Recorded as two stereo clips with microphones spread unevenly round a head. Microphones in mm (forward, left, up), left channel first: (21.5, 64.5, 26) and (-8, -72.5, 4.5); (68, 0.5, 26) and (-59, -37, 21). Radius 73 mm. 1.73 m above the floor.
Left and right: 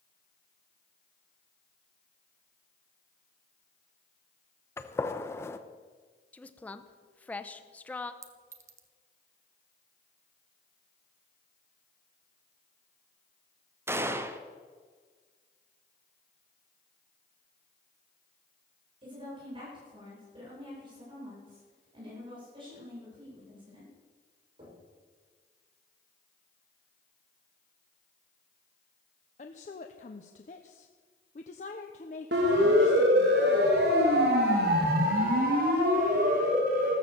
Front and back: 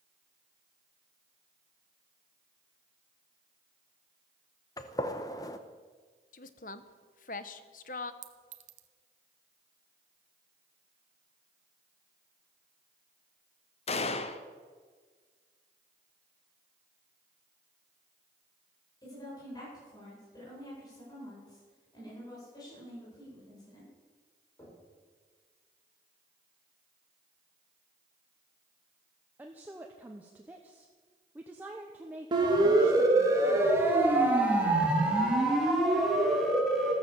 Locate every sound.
4.8 s a gunshot: 45° left, 0.8 m
6.3 s a woman speaking: 5° left, 1.0 m
8.2 s a clink: 175° right, 0.8 m
13.9 s a gunshot: 30° right, 1.0 m
19.0 s a woman speaking: 45° right, 9 m
24.6 s knocking: 50° right, 7 m
29.4 s a woman speaking: 115° left, 0.9 m
32.3 s a siren: 105° right, 2.5 m; by 36.9 s 70° right, 4.5 m